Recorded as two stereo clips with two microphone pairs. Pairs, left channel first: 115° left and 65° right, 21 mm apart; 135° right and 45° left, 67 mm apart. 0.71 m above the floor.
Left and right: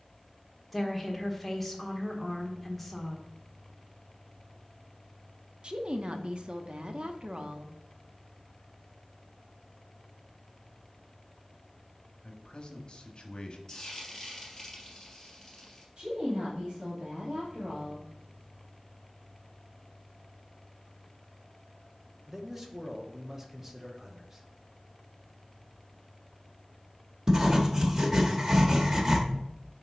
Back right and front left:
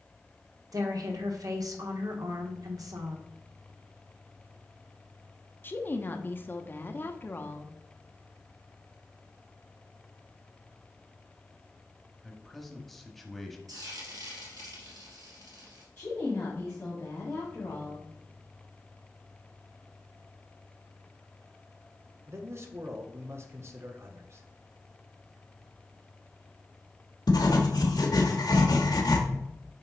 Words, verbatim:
Sarah hid her face on her arm and sobbed. She may not be so bad after all. My present situation. She may not be so bad after all. But in this world, we must consider others.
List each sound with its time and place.
0.7 s a woman speaking: 25° left, 1.4 m
5.6 s a woman speaking: 85° right, 0.7 m
12.2 s a man speaking: 135° left, 1.1 m
13.7 s frying: 45° left, 2.5 m
16.0 s a woman speaking: 85° right, 1.9 m
22.3 s a man speaking: 5° left, 1.1 m
27.3 s writing: 130° right, 1.1 m